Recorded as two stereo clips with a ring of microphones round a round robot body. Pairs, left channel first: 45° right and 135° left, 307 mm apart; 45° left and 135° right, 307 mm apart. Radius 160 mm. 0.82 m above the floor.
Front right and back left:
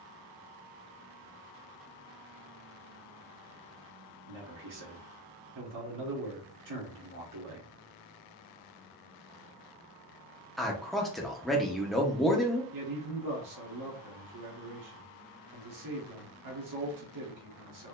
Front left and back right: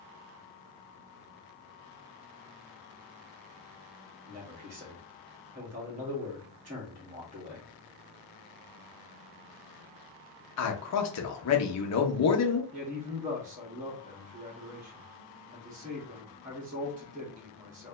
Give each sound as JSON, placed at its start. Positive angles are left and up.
{"t": 4.3, "sound": "a man speaking", "azimuth_deg": 160, "distance_m": 1.5}
{"t": 10.6, "sound": "a man speaking", "azimuth_deg": 45, "distance_m": 1.1}
{"t": 12.7, "sound": "a man speaking", "azimuth_deg": 160, "distance_m": 1.4}